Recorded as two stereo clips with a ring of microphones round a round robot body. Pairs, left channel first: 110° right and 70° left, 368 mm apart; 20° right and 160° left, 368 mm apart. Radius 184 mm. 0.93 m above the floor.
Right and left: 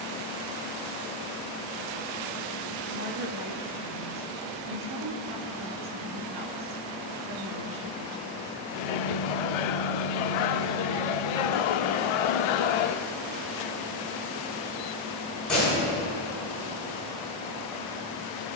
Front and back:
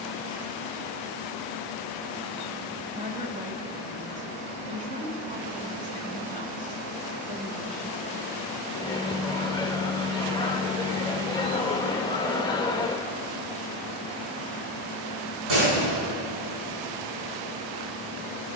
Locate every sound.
2.9 s a woman speaking: 85° left, 2 m
8.7 s a microwave: 100° right, 0.7 m
15.5 s a door slam: 160° left, 5.5 m